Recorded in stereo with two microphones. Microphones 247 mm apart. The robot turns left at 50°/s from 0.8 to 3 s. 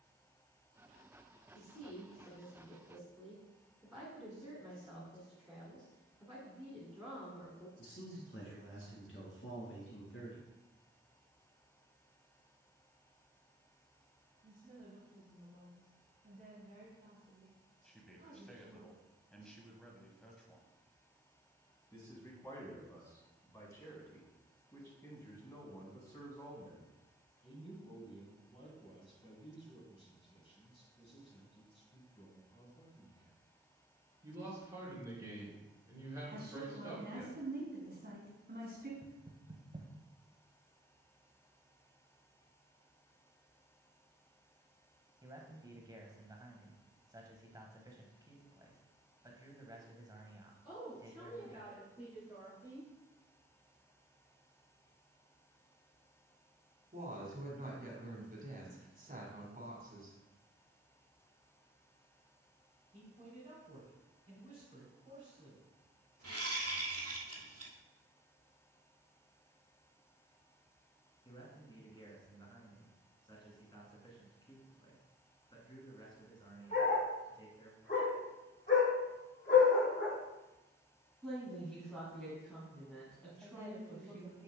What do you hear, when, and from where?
1.5 s a woman speaking: 70° left, 2.0 m; by 7.7 s straight ahead, 2.0 m
7.8 s a man speaking: 55° left (ahead or behind), 3.5 m
14.4 s a woman speaking: 30° right (ahead or behind), 1.7 m
17.8 s a man speaking: 5° left (ahead or behind), 1.1 m
21.9 s a man speaking: 10° left (ahead or behind), 1.8 m
27.4 s a man speaking: 20° left (ahead or behind), 1.8 m
34.2 s a man speaking: 15° right (ahead or behind), 3.5 m
36.3 s a woman speaking: 45° right (ahead or behind), 2.0 m
39.0 s knocking: 20° right (ahead or behind), 0.8 m
45.2 s a man speaking: 15° right (ahead or behind), 1.1 m
50.6 s a woman speaking: 30° left (ahead or behind), 3.5 m
56.9 s a woman speaking: 35° right (ahead or behind), 1.6 m
62.9 s a man speaking: 20° right (ahead or behind), 1.9 m
66.2 s a whoosh: 85° right, 1.4 m
71.2 s a man speaking: 20° left (ahead or behind), 2 m
76.7 s a dog barking: 30° left (ahead or behind), 3 m
81.2 s a woman speaking: 5° left (ahead or behind), 1.8 m
83.4 s a woman speaking: 10° right (ahead or behind), 1.1 m